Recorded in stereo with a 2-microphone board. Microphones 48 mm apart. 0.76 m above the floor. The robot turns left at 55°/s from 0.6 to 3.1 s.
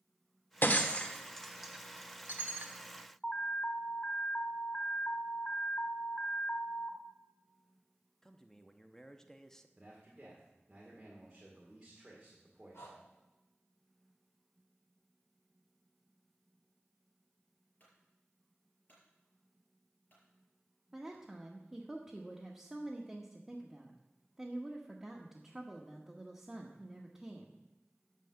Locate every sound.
0.6 s breaking glass: 50° left (ahead or behind), 1.1 m; by 2.7 s 60° right (ahead or behind), 1.1 m
3.2 s an alarm: 20° left (ahead or behind), 1.1 m
8.2 s a man speaking: 10° left (ahead or behind), 0.8 m
9.8 s a man speaking: 15° right (ahead or behind), 2 m
12.7 s breathing: 70° left (ahead or behind), 2 m
17.8 s a clunk: 35° left (ahead or behind), 5 m
20.9 s a woman speaking: 10° right (ahead or behind), 1.1 m